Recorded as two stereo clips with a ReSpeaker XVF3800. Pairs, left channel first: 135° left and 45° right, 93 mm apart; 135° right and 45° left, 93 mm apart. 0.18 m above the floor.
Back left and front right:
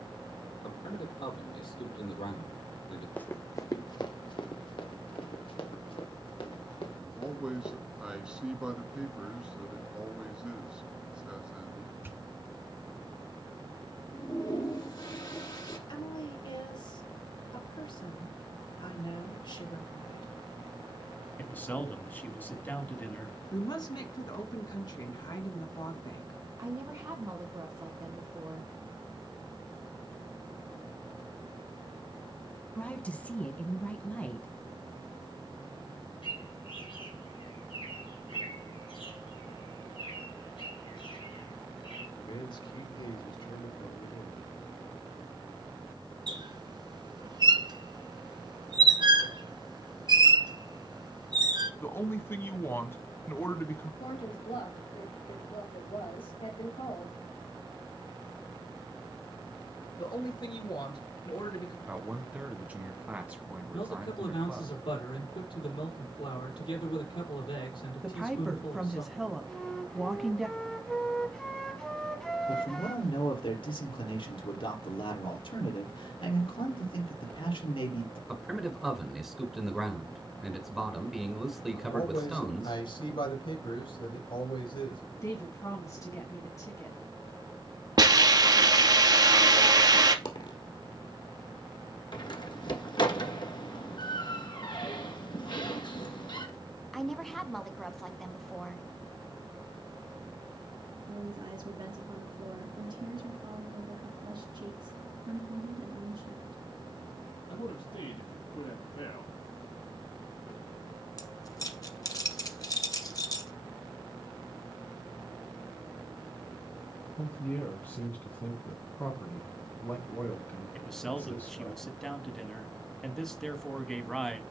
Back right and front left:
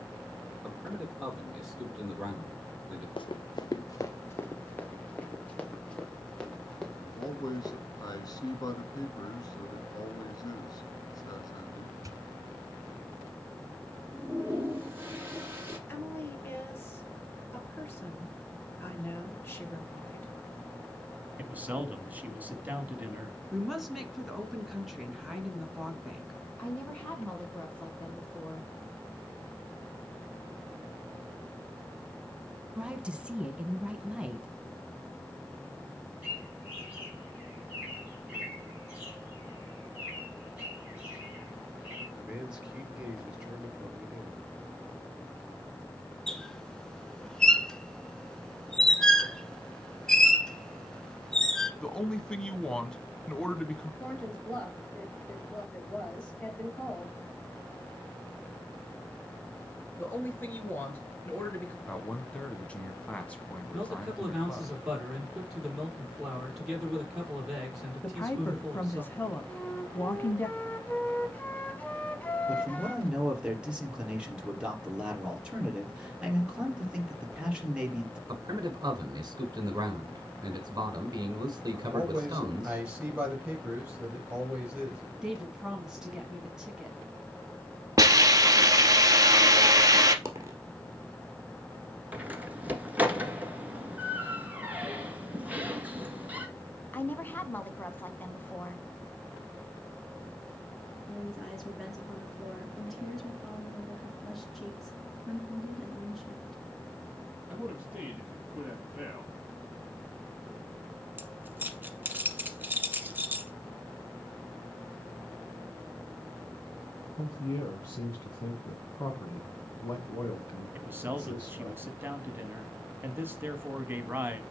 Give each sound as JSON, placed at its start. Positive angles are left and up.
{"t": 0.6, "sound": "a man speaking", "azimuth_deg": 130, "distance_m": 5.5}
{"t": 3.2, "sound": "running footsteps", "azimuth_deg": -150, "distance_m": 0.6}
{"t": 7.0, "sound": "a man speaking", "azimuth_deg": -120, "distance_m": 2.0}
{"t": 12.0, "sound": "a pop", "azimuth_deg": 10, "distance_m": 1.1}
{"t": 14.1, "sound": "a toilet flushing", "azimuth_deg": 110, "distance_m": 2.0}
{"t": 15.9, "sound": "a woman speaking", "azimuth_deg": 160, "distance_m": 3.5}
{"t": 21.4, "sound": "a man speaking", "azimuth_deg": 95, "distance_m": 1.7}
{"t": 23.5, "sound": "a woman speaking", "azimuth_deg": 135, "distance_m": 2.5}
{"t": 26.6, "sound": "a woman speaking", "azimuth_deg": -70, "distance_m": 2.0}
{"t": 32.8, "sound": "a woman speaking", "azimuth_deg": 100, "distance_m": 1.0}
{"t": 36.2, "sound": "a bird", "azimuth_deg": 120, "distance_m": 5.0}
{"t": 42.1, "sound": "a man speaking", "azimuth_deg": 125, "distance_m": 3.5}
{"t": 46.3, "sound": "a squeak", "azimuth_deg": -55, "distance_m": 1.3}
{"t": 51.8, "sound": "a man speaking", "azimuth_deg": 155, "distance_m": 1.1}
{"t": 54.0, "sound": "a woman speaking", "azimuth_deg": 145, "distance_m": 5.0}
{"t": 60.0, "sound": "a man speaking", "azimuth_deg": 160, "distance_m": 3.5}
{"t": 61.9, "sound": "a man speaking", "azimuth_deg": -85, "distance_m": 1.2}
{"t": 63.7, "sound": "a man speaking", "azimuth_deg": 130, "distance_m": 4.5}
{"t": 68.0, "sound": "a woman speaking", "azimuth_deg": -130, "distance_m": 1.0}
{"t": 69.5, "sound": "a flute", "azimuth_deg": -155, "distance_m": 1.3}
{"t": 72.5, "sound": "a man speaking", "azimuth_deg": 125, "distance_m": 3.5}
{"t": 78.3, "sound": "a man speaking", "azimuth_deg": 45, "distance_m": 1.7}
{"t": 81.7, "sound": "a man speaking", "azimuth_deg": 120, "distance_m": 5.0}
{"t": 85.2, "sound": "a woman speaking", "azimuth_deg": 125, "distance_m": 2.0}
{"t": 88.0, "sound": "a hiss", "azimuth_deg": -5, "distance_m": 1.0}
{"t": 90.2, "sound": "a dropped coin", "azimuth_deg": 100, "distance_m": 2.0}
{"t": 92.1, "sound": "a door slam", "azimuth_deg": 115, "distance_m": 1.5}
{"t": 96.9, "sound": "a woman speaking", "azimuth_deg": -145, "distance_m": 1.0}
{"t": 101.1, "sound": "a woman speaking", "azimuth_deg": -45, "distance_m": 2.5}
{"t": 107.5, "sound": "a man speaking", "azimuth_deg": 120, "distance_m": 5.5}
{"t": 111.2, "sound": "keys jangling", "azimuth_deg": 105, "distance_m": 1.1}
{"t": 117.2, "sound": "a man speaking", "azimuth_deg": -175, "distance_m": 2.0}
{"t": 120.7, "sound": "a man speaking", "azimuth_deg": 55, "distance_m": 1.3}